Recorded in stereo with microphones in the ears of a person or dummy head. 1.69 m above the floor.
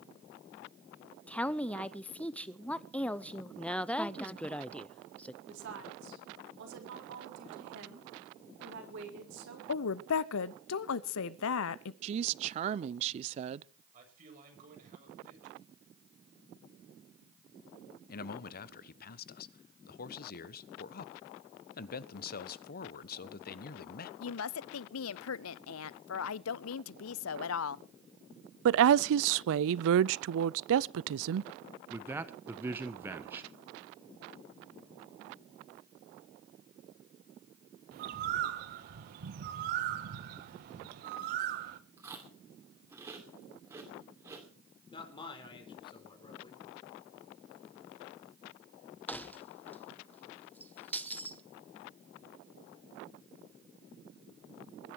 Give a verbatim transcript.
Tell me, I beseech you, what ails you? Now that is a good idea. Said... Besides, was it not all due to him who had waited so... Oh, Rebecca, don't let's say that. It... She's charming, she said. I feel I'm going to have a fit. In a moment after he passed us, the horse's ears were up and bent themselves forward so that they nearly met. You mustn't think me impertinent, Aunt, for I don't mean to be so at all. But as his sway verged towards despotism... With that, the vision vanished. Not mine, I answered somewhat roughly.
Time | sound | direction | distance
1.3 | a woman speaking | 5° left (ahead or behind) | 0.6 m
3.6 | a woman speaking | 10° left (ahead or behind) | 0.6 m
5.4 | a woman speaking | 70° right (ahead or behind) | 4 m
9.7 | a woman speaking | 75° left (ahead or behind) | 0.8 m
12.0 | a woman speaking | 40° right (ahead or behind) | 0.5 m
13.9 | a man speaking | 45° right (ahead or behind) | 8 m
18.1 | a man speaking | 55° left (ahead or behind) | 1.0 m
24.2 | a woman speaking | 80° left | 0.6 m
28.6 | a woman speaking | 80° right | 0.5 m
31.9 | a man speaking | 15° right (ahead or behind) | 0.9 m
37.9 | a bird | 50° right (ahead or behind) | 0.9 m
42.0 | chewing | 15° right (ahead or behind) | 2.5 m
44.9 | a man speaking | 30° left (ahead or behind) | 5 m
49.1 | keys jangling | 10° left (ahead or behind) | 0.7 m